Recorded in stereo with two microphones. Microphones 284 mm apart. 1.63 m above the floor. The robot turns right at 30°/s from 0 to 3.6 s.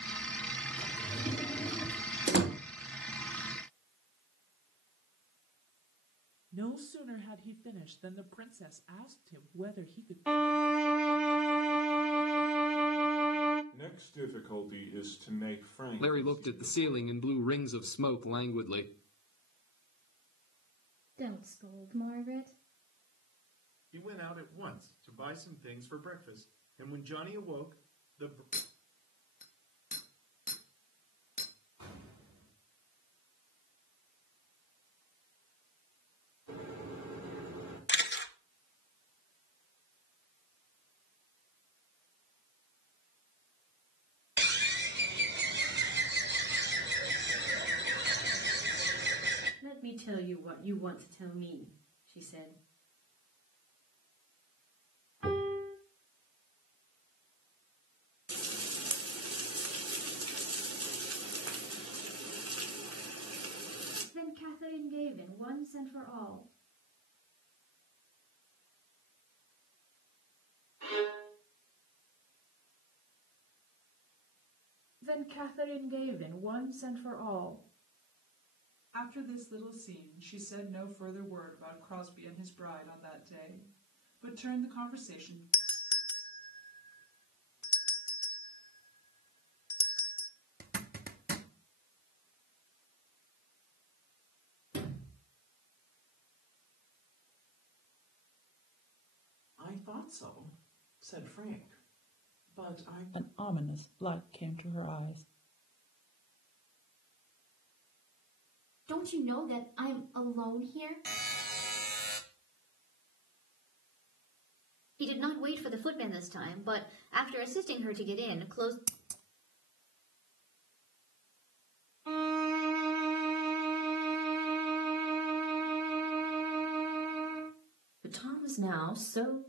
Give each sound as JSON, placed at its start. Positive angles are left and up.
{"t": 0.8, "sound": "a drawer", "azimuth_deg": 145, "distance_m": 2.5}
{"t": 2.3, "sound": "a door slam", "side_deg": -35, "distance_m": 2.0}
{"t": 6.5, "sound": "a woman speaking", "side_deg": -50, "distance_m": 1.2}
{"t": 10.3, "sound": "a violin", "side_deg": -5, "distance_m": 0.7}
{"t": 13.7, "sound": "a man speaking", "side_deg": 15, "distance_m": 1.9}
{"t": 16.0, "sound": "a man speaking", "side_deg": 75, "distance_m": 0.6}
{"t": 21.2, "sound": "a woman speaking", "side_deg": -35, "distance_m": 0.7}
{"t": 23.9, "sound": "a man speaking", "side_deg": -55, "distance_m": 1.3}
{"t": 28.5, "sound": "a clink", "side_deg": 30, "distance_m": 1.2}
{"t": 31.8, "sound": "an explosion", "side_deg": -80, "distance_m": 4.0}
{"t": 36.5, "sound": "a microwave", "side_deg": -75, "distance_m": 4.0}
{"t": 37.9, "sound": "a camera shutter", "side_deg": 40, "distance_m": 0.8}
{"t": 44.4, "sound": "a bird", "side_deg": -40, "distance_m": 1.2}
{"t": 49.6, "sound": "a woman speaking", "side_deg": -55, "distance_m": 2.5}
{"t": 55.2, "sound": "a piano", "side_deg": -55, "distance_m": 4.0}
{"t": 58.3, "sound": "frying", "side_deg": -55, "distance_m": 1.6}
{"t": 64.1, "sound": "a woman speaking", "side_deg": -60, "distance_m": 4.0}
{"t": 70.8, "sound": "a violin", "side_deg": -65, "distance_m": 4.5}
{"t": 75.0, "sound": "a woman speaking", "side_deg": -50, "distance_m": 1.9}
{"t": 78.9, "sound": "a woman speaking", "side_deg": -60, "distance_m": 2.5}
{"t": 85.5, "sound": "a doorbell", "side_deg": 80, "distance_m": 0.8}
{"t": 90.6, "sound": "a zipper", "side_deg": -35, "distance_m": 0.9}
{"t": 94.7, "sound": "a sliding door", "side_deg": -70, "distance_m": 4.5}
{"t": 99.6, "sound": "a woman speaking", "side_deg": -60, "distance_m": 4.0}
{"t": 103.1, "sound": "a woman speaking", "side_deg": 20, "distance_m": 0.7}
{"t": 108.9, "sound": "a woman speaking", "side_deg": -75, "distance_m": 2.5}
{"t": 111.0, "sound": "a buzzer", "side_deg": -35, "distance_m": 1.9}
{"t": 115.0, "sound": "a woman speaking", "side_deg": -55, "distance_m": 1.4}
{"t": 118.9, "sound": "scissors", "side_deg": -85, "distance_m": 0.6}
{"t": 122.1, "sound": "a violin", "side_deg": -70, "distance_m": 1.9}
{"t": 128.0, "sound": "a woman speaking", "side_deg": -65, "distance_m": 1.8}